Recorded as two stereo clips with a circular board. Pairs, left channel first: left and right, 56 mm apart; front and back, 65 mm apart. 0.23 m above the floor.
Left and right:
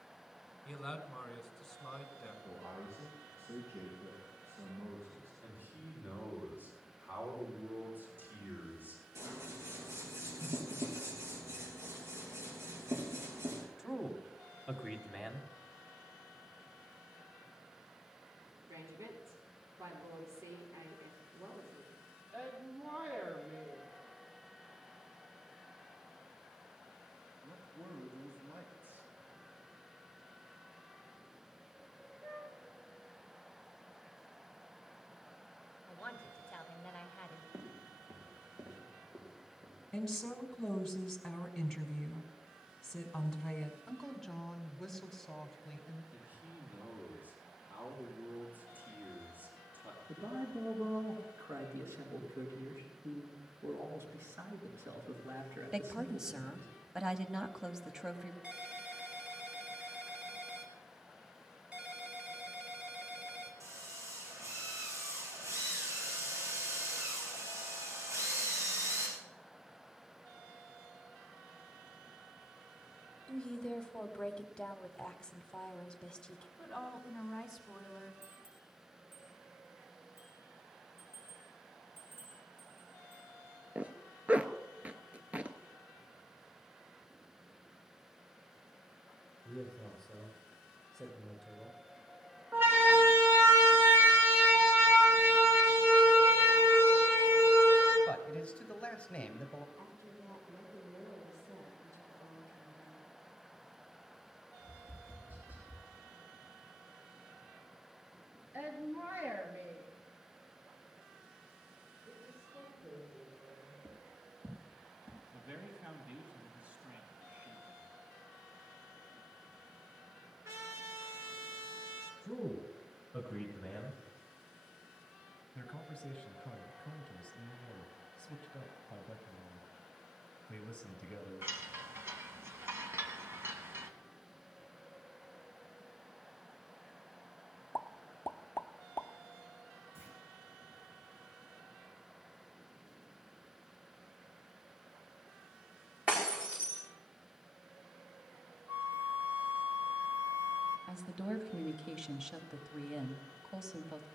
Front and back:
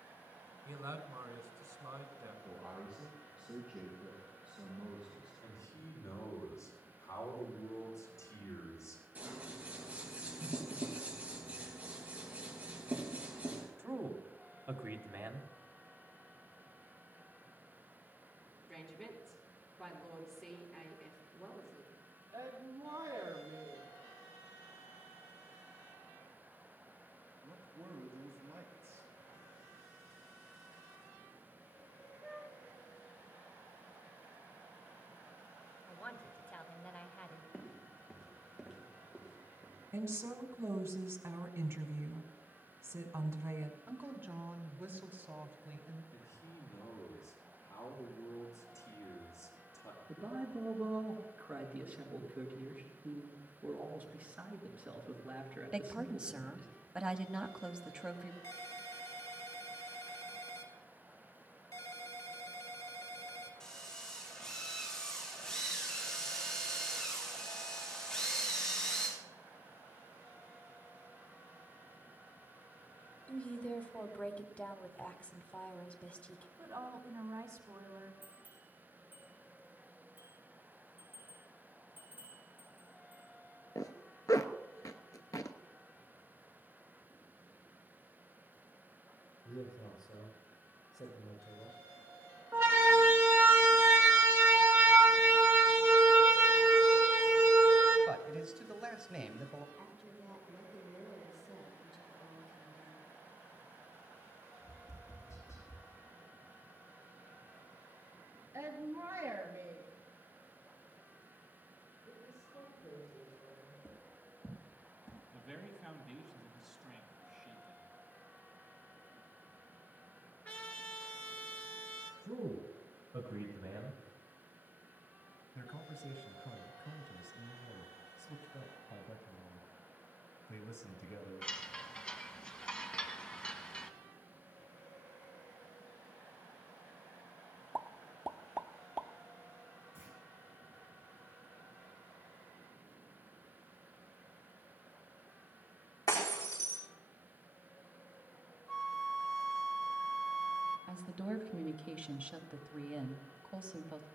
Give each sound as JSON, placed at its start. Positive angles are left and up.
{"t": 0.7, "sound": "a man speaking", "azimuth_deg": 175, "distance_m": 1.9}
{"t": 2.4, "sound": "a man speaking", "azimuth_deg": -110, "distance_m": 3.5}
{"t": 5.4, "sound": "a man speaking", "azimuth_deg": -35, "distance_m": 9.0}
{"t": 9.2, "sound": "scissors", "azimuth_deg": -115, "distance_m": 4.5}
{"t": 13.8, "sound": "a man speaking", "azimuth_deg": -170, "distance_m": 1.5}
{"t": 18.7, "sound": "a woman speaking", "azimuth_deg": -85, "distance_m": 4.5}
{"t": 22.3, "sound": "a woman speaking", "azimuth_deg": -155, "distance_m": 5.0}
{"t": 27.4, "sound": "a man speaking", "azimuth_deg": -140, "distance_m": 3.0}
{"t": 32.2, "sound": "a flute", "azimuth_deg": -85, "distance_m": 2.5}
{"t": 35.9, "sound": "a woman speaking", "azimuth_deg": 40, "distance_m": 1.2}
{"t": 37.5, "sound": "footsteps", "azimuth_deg": -75, "distance_m": 1.6}
{"t": 39.9, "sound": "a woman speaking", "azimuth_deg": 175, "distance_m": 1.9}
{"t": 43.9, "sound": "a woman speaking", "azimuth_deg": 165, "distance_m": 1.3}
{"t": 46.1, "sound": "a man speaking", "azimuth_deg": -35, "distance_m": 5.0}
{"t": 50.1, "sound": "a man speaking", "azimuth_deg": -120, "distance_m": 3.5}
{"t": 55.7, "sound": "a woman speaking", "azimuth_deg": -150, "distance_m": 0.9}
{"t": 58.4, "sound": "a ringtone", "azimuth_deg": -20, "distance_m": 2.5}
{"t": 63.6, "sound": "a drill", "azimuth_deg": -80, "distance_m": 7.0}
{"t": 73.3, "sound": "a woman speaking", "azimuth_deg": 40, "distance_m": 1.1}
{"t": 76.6, "sound": "a woman speaking", "azimuth_deg": -175, "distance_m": 2.5}
{"t": 78.2, "sound": "a bell", "azimuth_deg": -120, "distance_m": 6.5}
{"t": 83.8, "sound": "a zipper", "azimuth_deg": -30, "distance_m": 0.8}
{"t": 89.5, "sound": "a man speaking", "azimuth_deg": 5, "distance_m": 7.0}
{"t": 92.5, "sound": "a siren", "azimuth_deg": -135, "distance_m": 3.0}
{"t": 98.1, "sound": "a man speaking", "azimuth_deg": 120, "distance_m": 1.2}
{"t": 99.8, "sound": "a woman speaking", "azimuth_deg": -90, "distance_m": 8.0}
{"t": 104.6, "sound": "tapping", "azimuth_deg": -40, "distance_m": 5.5}
{"t": 108.5, "sound": "a woman speaking", "azimuth_deg": -140, "distance_m": 3.5}
{"t": 112.0, "sound": "a woman speaking", "azimuth_deg": -45, "distance_m": 9.0}
{"t": 113.8, "sound": "footsteps", "azimuth_deg": -45, "distance_m": 7.5}
{"t": 115.3, "sound": "a man speaking", "azimuth_deg": -105, "distance_m": 1.7}
{"t": 120.5, "sound": "a trumpet", "azimuth_deg": -65, "distance_m": 2.5}
{"t": 122.2, "sound": "a man speaking", "azimuth_deg": 170, "distance_m": 2.0}
{"t": 125.5, "sound": "a man speaking", "azimuth_deg": 25, "distance_m": 1.5}
{"t": 131.4, "sound": "a chime", "azimuth_deg": -70, "distance_m": 1.1}
{"t": 137.8, "sound": "a pop", "azimuth_deg": 115, "distance_m": 0.5}
{"t": 139.9, "sound": "a clunk", "azimuth_deg": -125, "distance_m": 4.5}
{"t": 146.1, "sound": "breaking glass", "azimuth_deg": -25, "distance_m": 5.0}
{"t": 148.7, "sound": "a flute", "azimuth_deg": -75, "distance_m": 1.9}
{"t": 150.9, "sound": "a woman speaking", "azimuth_deg": -155, "distance_m": 1.0}